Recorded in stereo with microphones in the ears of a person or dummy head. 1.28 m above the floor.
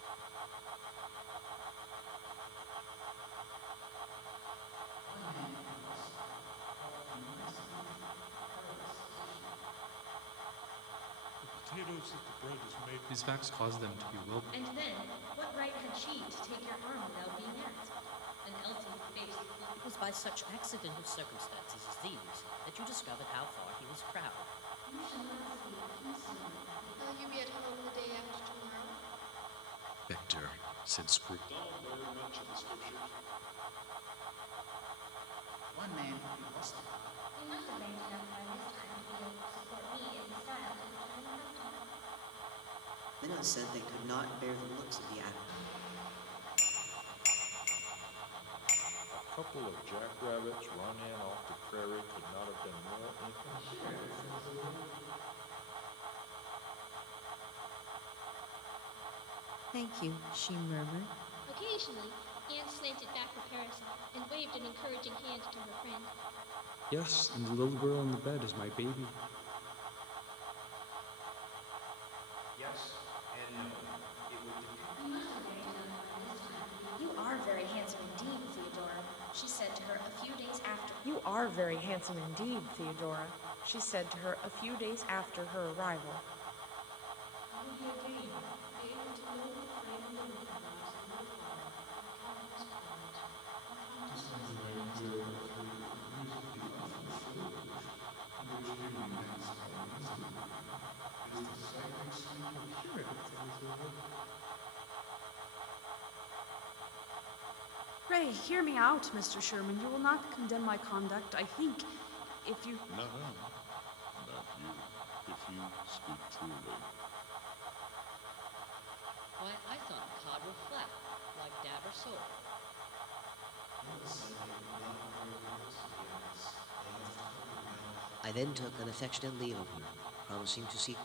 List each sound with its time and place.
5.0 s a man speaking: 80° left, 4.5 m
11.4 s a man speaking: 55° left (ahead or behind), 1.0 m
13.1 s a man speaking: 65° right (ahead or behind), 0.9 m
14.5 s a woman speaking: 60° left (ahead or behind), 3 m
19.8 s a man speaking: 40° left (ahead or behind), 0.9 m
24.9 s a woman speaking: 45° left (ahead or behind), 9 m
27.0 s a woman speaking: 60° right (ahead or behind), 2.5 m
30.1 s a man speaking: 45° left (ahead or behind), 0.6 m
31.5 s a man speaking: 45° left (ahead or behind), 3 m
35.7 s a man speaking: 60° right (ahead or behind), 1.9 m
37.4 s a woman speaking: 10° left (ahead or behind), 6 m
43.2 s a man speaking: 65° right (ahead or behind), 1.9 m
45.5 s a bicycle bell: 75° left (ahead or behind), 3.5 m
49.1 s a man speaking: 40° left (ahead or behind), 1.0 m
53.4 s a man speaking: 45° left (ahead or behind), 6 m
59.7 s a woman speaking: 50° left (ahead or behind), 0.6 m
61.5 s a woman speaking: 30° left (ahead or behind), 1.2 m
66.9 s a man speaking: 10° left (ahead or behind), 0.6 m
72.6 s a man speaking: 20° left (ahead or behind), 4 m
75.0 s a woman speaking: 80° left, 4.5 m
77.0 s a woman speaking: 70° left (ahead or behind), 2.5 m
81.0 s a woman speaking: 10° left (ahead or behind), 0.6 m
87.5 s a woman speaking: 80° left, 4 m
94.1 s a man speaking: 30° left (ahead or behind), 5.5 m
96.5 s a man speaking: 65° left (ahead or behind), 6.5 m
102.5 s a man speaking: 50° left (ahead or behind), 1.5 m
108.1 s a woman speaking: 65° left (ahead or behind), 0.7 m
112.9 s a man speaking: 30° left (ahead or behind), 0.9 m
119.4 s a man speaking: 40° right (ahead or behind), 1.5 m
123.8 s a man speaking: 75° left (ahead or behind), 5.5 m
128.2 s a man speaking: centre (ahead or behind), 0.7 m